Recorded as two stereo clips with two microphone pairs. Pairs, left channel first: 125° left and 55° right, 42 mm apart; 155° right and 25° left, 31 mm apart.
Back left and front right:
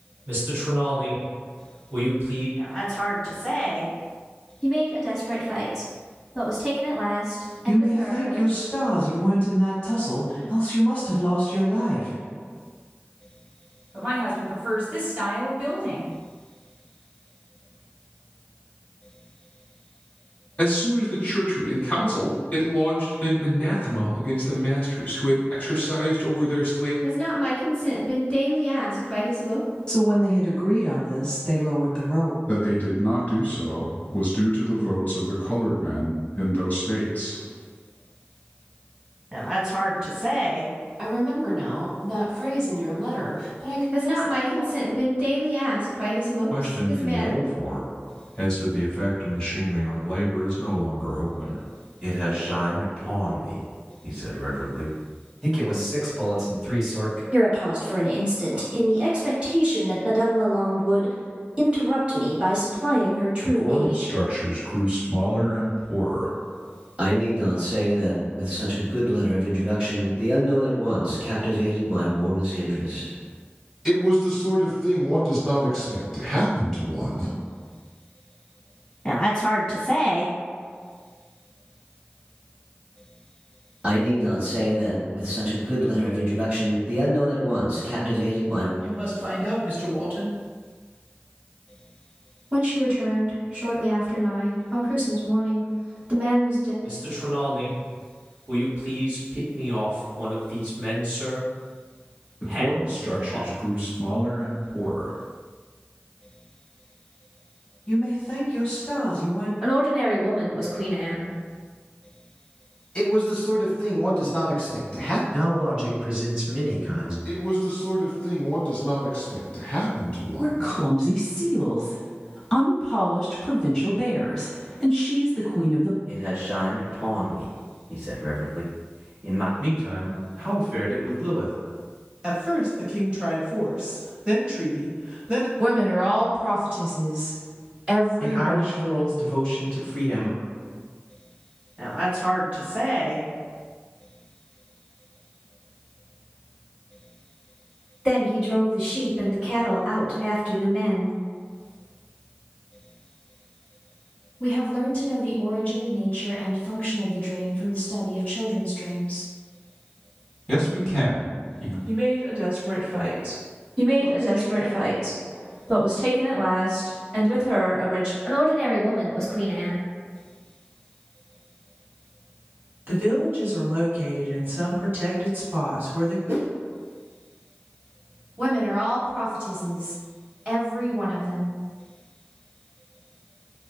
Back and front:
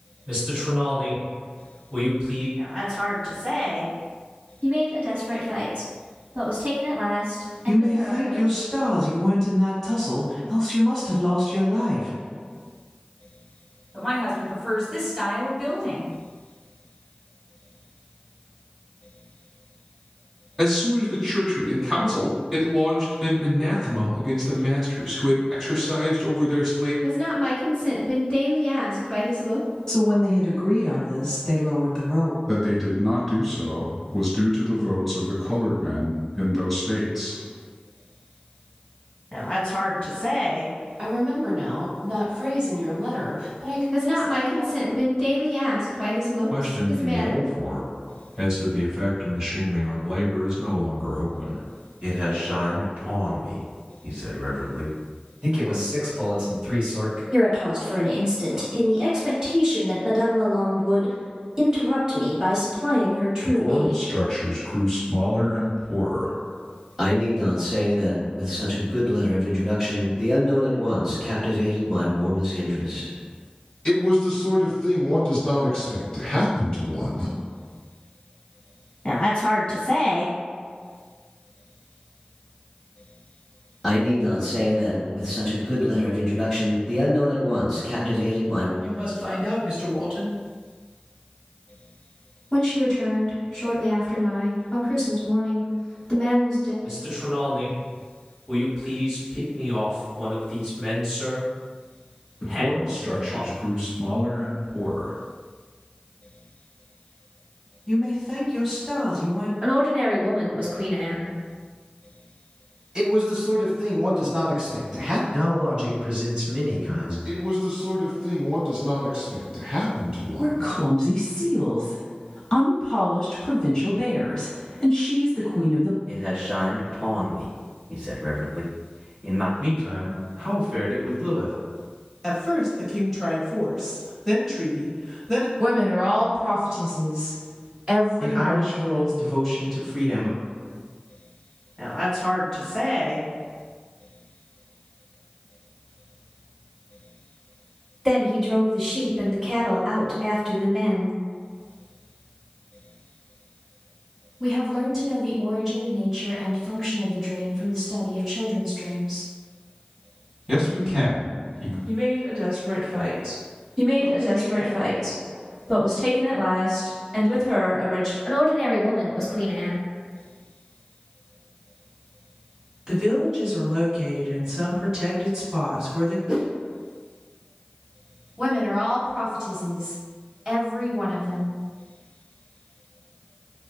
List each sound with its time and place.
0.3 s a man speaking: 35° right, 1.8 m
2.6 s a woman speaking: 40° left, 1.5 m
4.6 s a woman speaking: 15° left, 1.6 m
7.7 s a man speaking: 130° left, 1.0 m
13.9 s a woman speaking: 55° right, 1.4 m
20.6 s a man speaking: 125° left, 1.0 m
27.0 s a woman speaking: 170° right, 1.3 m
29.9 s a woman speaking: 175° left, 1.0 m
32.5 s a man speaking: 115° left, 1.3 m
39.3 s a woman speaking: 125° right, 1.3 m
41.0 s a woman speaking: 20° left, 1.5 m
43.9 s a woman speaking: 55° right, 1.2 m
46.5 s a man speaking: 70° left, 1.1 m
52.0 s a man speaking: straight ahead, 1.6 m
55.4 s a man speaking: 20° left, 1.2 m
57.3 s a woman speaking: 20° right, 1.1 m
63.4 s a man speaking: 80° right, 1.1 m
67.0 s a man speaking: 40° right, 1.3 m
73.8 s a man speaking: 135° right, 1.4 m
79.0 s a woman speaking: 175° right, 1.0 m
83.8 s a man speaking: 50° right, 1.0 m
88.8 s a man speaking: 35° right, 1.9 m
92.5 s a woman speaking: 75° right, 1.1 m
96.8 s a man speaking: 45° right, 1.9 m
102.4 s a man speaking: 10° right, 1.4 m
107.9 s a man speaking: 100° left, 1.4 m
109.6 s a woman speaking: 5° left, 1.8 m
113.0 s a man speaking: 75° left, 1.1 m
115.3 s a man speaking: 10° right, 2.0 m
117.2 s a man speaking: 70° left, 1.1 m
120.4 s a woman speaking: 170° right, 1.1 m
126.1 s a man speaking: 25° right, 1.5 m
129.6 s a man speaking: 5° right, 1.6 m
132.2 s a woman speaking: 55° right, 1.0 m
135.6 s a woman speaking: 10° right, 1.9 m
138.2 s a woman speaking: 115° left, 1.3 m
141.8 s a woman speaking: 75° right, 1.5 m
148.1 s a woman speaking: 35° right, 1.7 m
154.4 s a woman speaking: 115° left, 1.6 m
160.5 s a man speaking: 30° left, 1.7 m
161.9 s a woman speaking: 15° right, 2.0 m
163.8 s a woman speaking: 25° right, 1.5 m
168.2 s a woman speaking: 170° left, 0.9 m
172.9 s a woman speaking: 35° right, 1.8 m
176.3 s a whoosh: 40° right, 0.8 m
178.4 s a woman speaking: 25° right, 1.6 m